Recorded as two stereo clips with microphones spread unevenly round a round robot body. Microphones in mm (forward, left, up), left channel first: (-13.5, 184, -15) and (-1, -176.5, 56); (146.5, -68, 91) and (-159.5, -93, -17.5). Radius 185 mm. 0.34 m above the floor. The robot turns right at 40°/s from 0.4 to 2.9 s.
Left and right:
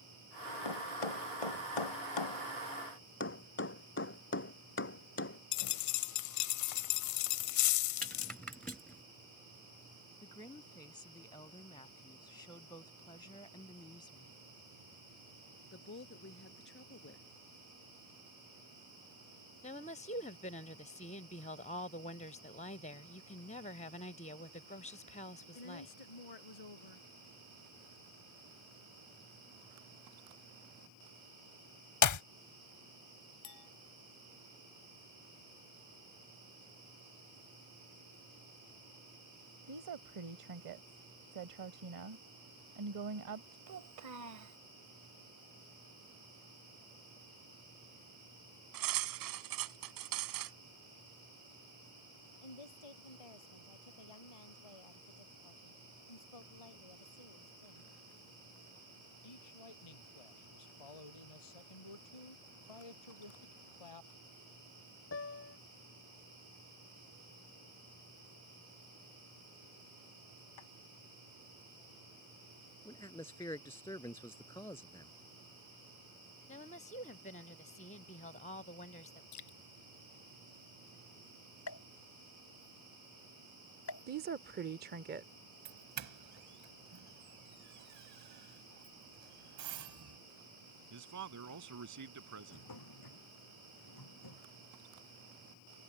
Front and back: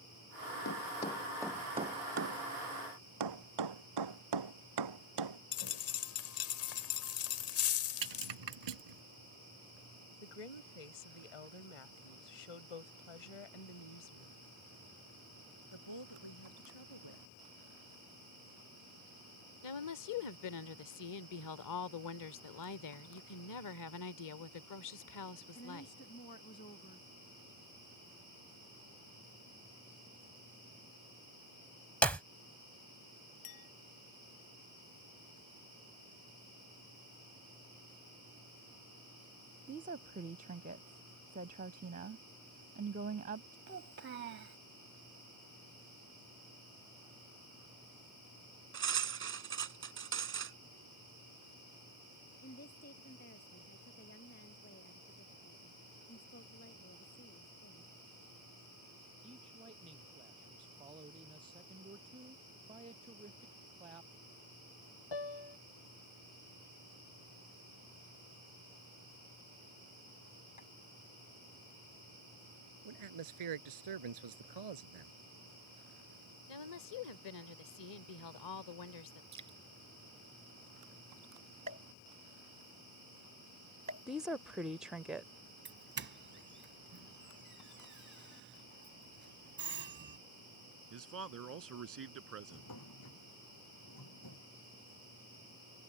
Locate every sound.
0.7 s a thud: 65° left; by 5.4 s 155° left
5.5 s a dropped coin: 65° left
8.0 s a rattle: straight behind
10.2 s a woman speaking: 20° left
15.7 s a woman speaking: 30° left
19.6 s a woman speaking: 40° left
25.6 s a woman speaking: 70° left
32.0 s a clap: 105° left
33.4 s a clink: 60° left
39.7 s a woman speaking: 130° right
43.7 s a child speaking: 140° right
48.7 s cutlery clinking: 130° right
52.4 s a woman speaking: 70° left
59.2 s a man speaking: 110° left
65.1 s a piano: 35° left
70.6 s tapping: 75° left
72.8 s a man speaking: 170° left
76.5 s a woman speaking: 35° left
79.3 s dripping: 120° left
81.7 s a pop: 125° left
84.1 s a woman speaking: 145° right
85.7 s a doorbell: 135° right
90.9 s a man speaking: 140° right
92.5 s a drawer: 50° left